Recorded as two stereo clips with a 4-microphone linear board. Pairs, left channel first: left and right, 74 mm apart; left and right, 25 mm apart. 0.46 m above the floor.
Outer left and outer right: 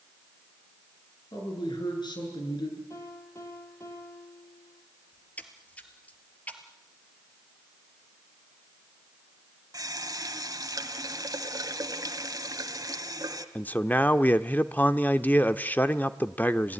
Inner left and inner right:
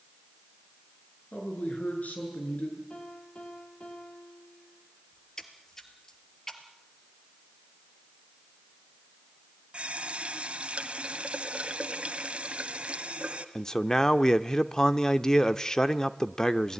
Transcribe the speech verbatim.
Probably heard something you didn't. And so now we have hit upon the idea of shutting up the beggars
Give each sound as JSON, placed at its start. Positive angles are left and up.
{"t": 1.3, "sound": "a man speaking", "side_deg": 80, "distance_m": 8.0}
{"t": 2.9, "sound": "a piano", "side_deg": 45, "distance_m": 5.0}
{"t": 5.1, "sound": "a splash", "side_deg": 20, "distance_m": 2.0}
{"t": 9.7, "sound": "a running tap", "side_deg": -55, "distance_m": 1.7}
{"t": 13.6, "sound": "a man speaking", "side_deg": 25, "distance_m": 0.8}